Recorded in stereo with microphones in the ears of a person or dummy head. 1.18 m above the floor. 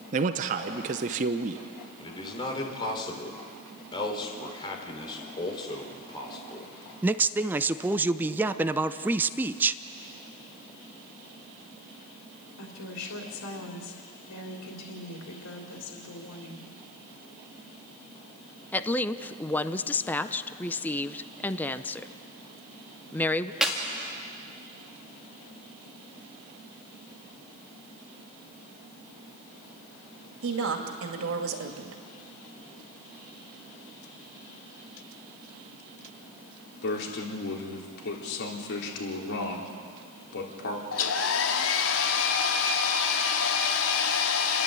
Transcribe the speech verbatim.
They went to hide because they feel weak. It is not impossible, else were happiness also impossible. Next thing, I suppose you'll be yapping about free speech. After a short silence, Mary continued regardless of the warning. At length, one was dispatched, received, and answered. Mary... He knocked, and the door was opened. Thurston would have put some fish to a run, but Parker...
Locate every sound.
0.1 s a man speaking: 40° right (ahead or behind), 0.8 m
2.0 s a man speaking: 30° left (ahead or behind), 3.5 m
7.0 s a man speaking: 5° right (ahead or behind), 0.6 m
12.6 s a woman speaking: 75° left (ahead or behind), 3.5 m
18.7 s a woman speaking: 10° left (ahead or behind), 0.6 m
23.6 s a clap: centre (ahead or behind), 2 m
30.4 s a woman speaking: 75° right (ahead or behind), 2.5 m
36.8 s a man speaking: 65° left (ahead or behind), 3.5 m
40.9 s a hair dryer: 80° left, 1.5 m